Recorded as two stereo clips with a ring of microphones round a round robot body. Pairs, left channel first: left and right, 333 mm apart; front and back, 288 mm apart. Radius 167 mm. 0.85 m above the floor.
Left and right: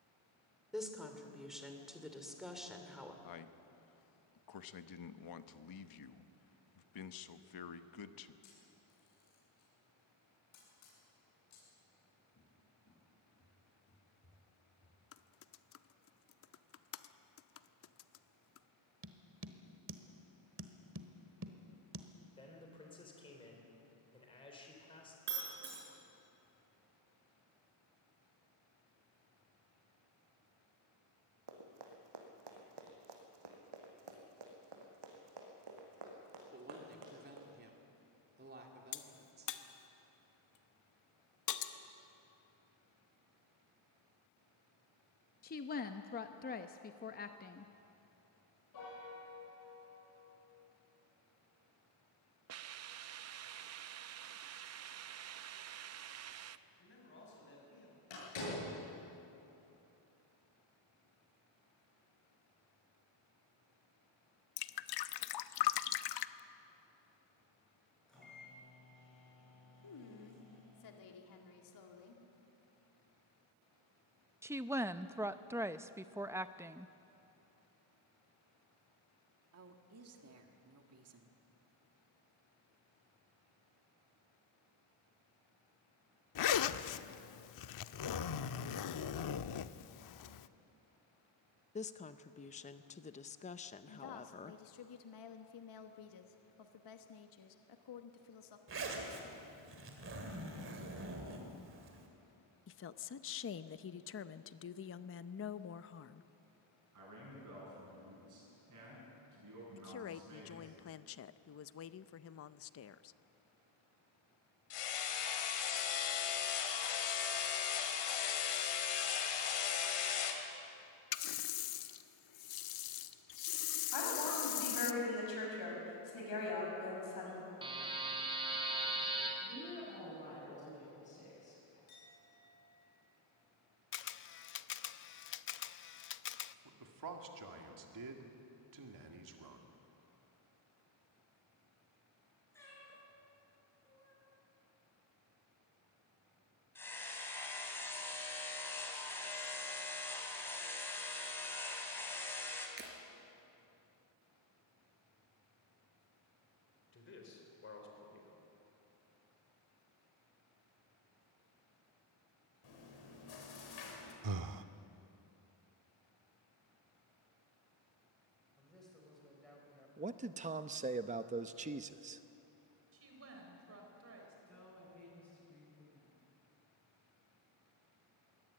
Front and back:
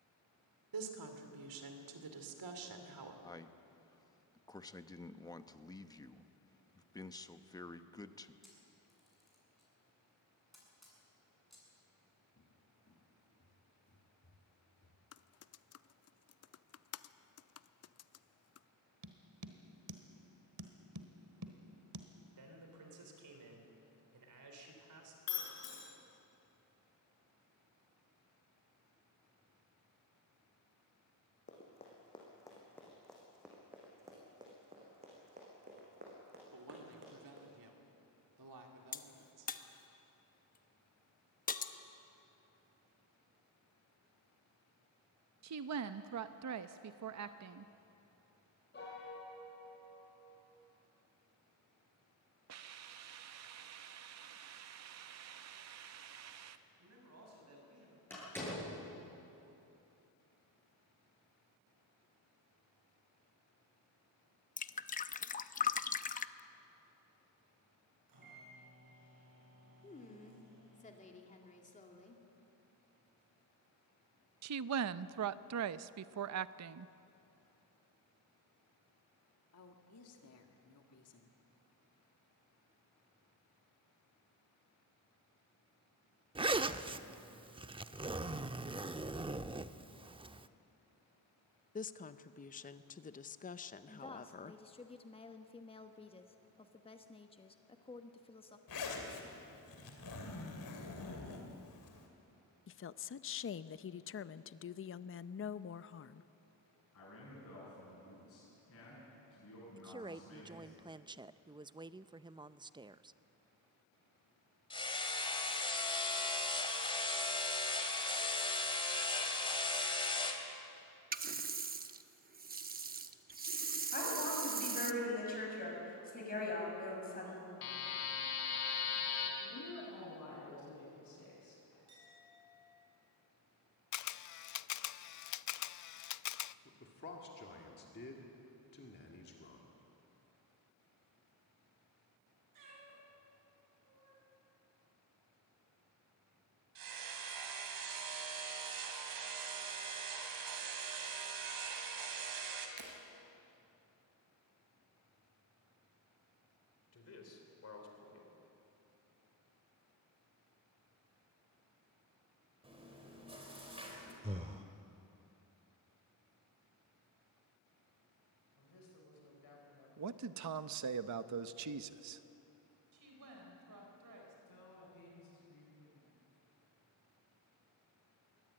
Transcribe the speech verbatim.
this contribution to the discussion, however. I, of course, I didn't want to leave you. You've been so very good to me. Then the princess came in, and as she passed lack of evidence. Qi Wen thought thrice before acting. Remember also that we have said Lady Henry slowly. Qi Wen thought thrice before acting. Oh, is there no reason? This contribution to the discussion, and however, thus we distribute male and female breeders of the best natures according to philosophy. He felt such shame that he determined to do the young man no more harm. I rang the bell for the moments, and to the, the curate rejoined Planchet, who was waiting for him on the stairs. I don't want him to be buried in the churchyard. Sniggeria will settle. The frost giants did to Nanny's Run. To this, Charles Poe. What did Tom say about those cheeses? Qi Wen thought thrice.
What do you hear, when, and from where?
0.7 s a woman speaking: straight behind, 2.5 m
3.2 s a man speaking: 75° left, 1.0 m
8.4 s a camera shutter: 90° left, 8 m
12.4 s a cupboard door: 45° left, 6.5 m
15.1 s typing on a keyboard: 40° left, 0.7 m
19.0 s tapping: 145° right, 1.2 m
22.4 s a man speaking: 165° left, 4 m
25.3 s breaking glass: 30° right, 6 m
31.5 s running footsteps: 70° right, 3 m; by 37.5 s 125° right, 4.5 m
36.5 s a woman speaking: 150° right, 2.5 m
38.9 s a crack: 60° left, 1.1 m
45.4 s a woman speaking: 155° left, 0.7 m
48.7 s a piano: 55° left, 6.5 m
52.5 s a hiss: 135° right, 0.6 m
56.8 s a man speaking: 145° left, 6.5 m
58.1 s a door slam: 80° left, 9 m
64.6 s dripping: 65° left, 0.7 m
68.1 s a microwave: straight behind, 9 m
69.8 s a woman speaking: 65° left, 2.5 m
74.4 s a woman speaking: 170° right, 0.5 m
79.5 s a woman speaking: 45° right, 1.8 m
86.3 s a zipper: 110° left, 0.6 m
91.8 s a woman speaking: 35° left, 0.7 m
93.9 s a woman speaking: 70° left, 1.1 m
98.7 s a zipper: 35° right, 2.5 m
102.7 s a woman speaking: 40° left, 0.6 m
106.9 s a man speaking: 45° right, 7 m
109.8 s a woman speaking: 110° left, 0.5 m
114.7 s hammering: 75° left, 2.5 m
121.1 s a running tap: 120° left, 0.9 m
123.9 s a woman speaking: 60° left, 7 m
127.6 s a buzzer: 15° right, 2.5 m
129.4 s a woman speaking: 20° left, 9 m
131.9 s a clink: 150° left, 8 m
133.9 s a camera shutter: 30° left, 0.5 m
136.7 s a man speaking: 60° right, 1.9 m
142.5 s a cat meowing: 170° left, 6 m
146.8 s hammering: 175° left, 2.5 m
152.8 s breaking glass: 150° right, 3 m
156.9 s a man speaking: 35° left, 4 m
162.6 s chewing: 110° left, 4 m
164.2 s breathing: 110° right, 0.7 m
168.6 s a man speaking: straight ahead, 4.5 m
170.0 s a man speaking: 155° right, 0.7 m
172.9 s a woman speaking: 140° right, 4 m
174.5 s a woman speaking: 5° left, 9 m